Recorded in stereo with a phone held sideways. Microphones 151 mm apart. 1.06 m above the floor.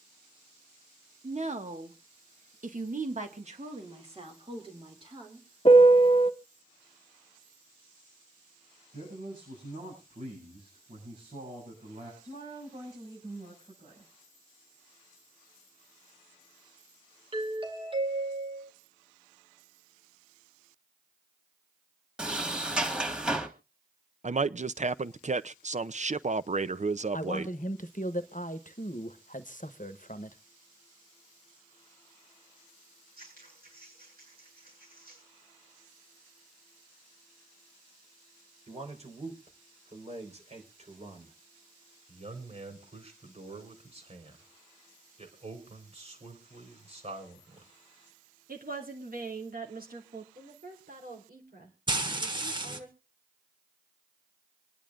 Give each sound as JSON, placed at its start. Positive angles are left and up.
{"t": 1.2, "sound": "a woman speaking", "side_deg": -50, "distance_m": 1.6}
{"t": 5.7, "sound": "a piano", "side_deg": 40, "distance_m": 0.9}
{"t": 8.9, "sound": "a man speaking", "side_deg": -65, "distance_m": 8.0}
{"t": 12.2, "sound": "a woman speaking", "side_deg": -55, "distance_m": 7.5}
{"t": 17.3, "sound": "a doorbell", "side_deg": -40, "distance_m": 2.5}
{"t": 22.2, "sound": "a sliding door", "side_deg": -5, "distance_m": 2.0}
{"t": 24.2, "sound": "a man speaking", "side_deg": -55, "distance_m": 0.6}
{"t": 27.1, "sound": "a man speaking", "side_deg": 65, "distance_m": 1.0}
{"t": 33.2, "sound": "scissors", "side_deg": -90, "distance_m": 9.5}
{"t": 38.7, "sound": "a man speaking", "side_deg": -50, "distance_m": 4.5}
{"t": 42.1, "sound": "a man speaking", "side_deg": -55, "distance_m": 3.5}
{"t": 48.5, "sound": "a woman speaking", "side_deg": -80, "distance_m": 2.5}
{"t": 50.4, "sound": "a woman speaking", "side_deg": -80, "distance_m": 3.5}
{"t": 51.9, "sound": "frying", "side_deg": -30, "distance_m": 1.5}